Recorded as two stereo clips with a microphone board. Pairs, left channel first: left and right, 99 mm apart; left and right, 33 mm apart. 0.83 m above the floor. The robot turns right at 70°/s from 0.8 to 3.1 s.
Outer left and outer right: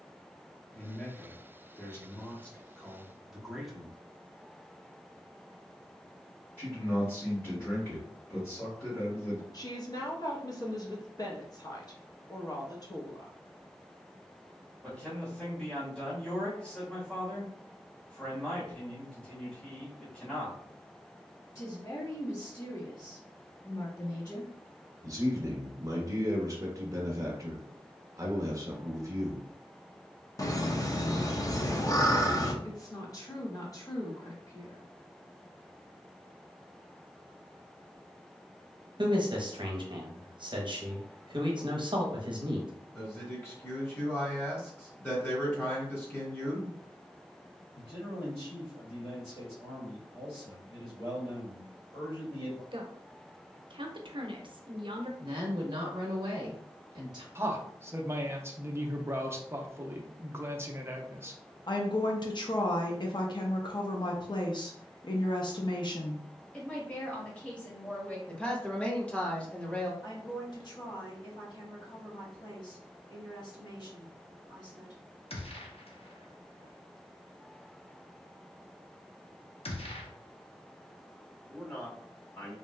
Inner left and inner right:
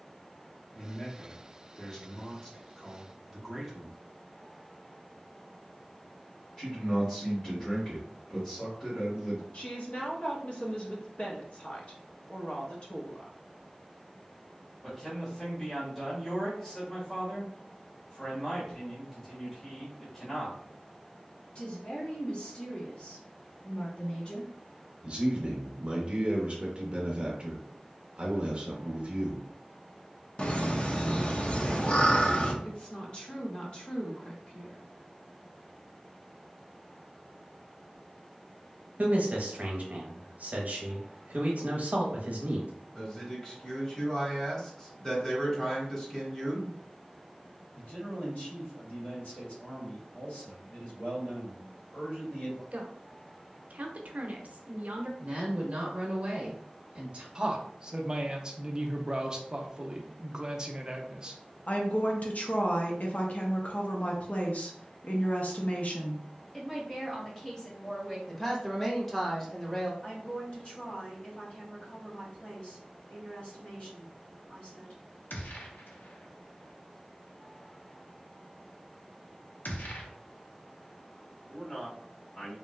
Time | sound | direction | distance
0.7 | a man speaking | 10° left (ahead or behind) | 0.8 m
6.6 | a man speaking | 25° left (ahead or behind) | 1.5 m
9.5 | a woman speaking | 40° left (ahead or behind) | 0.8 m
14.8 | a man speaking | 10° left (ahead or behind) | 1.3 m
21.6 | a woman speaking | 40° left (ahead or behind) | 1.3 m
25.0 | a man speaking | 35° right (ahead or behind) | 0.9 m
30.4 | laughter | 35° left (ahead or behind) | 0.5 m
32.6 | a woman speaking | 35° left (ahead or behind) | 0.9 m
39.0 | a man speaking | 50° right (ahead or behind) | 0.9 m
43.0 | a man speaking | 25° left (ahead or behind) | 1.2 m
47.8 | a man speaking | 75° left (ahead or behind) | 1.9 m
52.7 | a woman speaking | 55° right (ahead or behind) | 0.6 m
55.2 | a woman speaking | 45° right (ahead or behind) | 0.7 m
57.4 | a man speaking | 25° right (ahead or behind) | 0.5 m
61.7 | a woman speaking | 50° left (ahead or behind) | 0.5 m
66.5 | a woman speaking | 15° left (ahead or behind) | 1.5 m
68.3 | a man speaking | 10° left (ahead or behind) | 0.8 m
70.0 | a woman speaking | 45° left (ahead or behind) | 1.3 m
75.3 | a gunshot | 75° left (ahead or behind) | 0.6 m
81.5 | a man speaking | 45° left (ahead or behind) | 1.3 m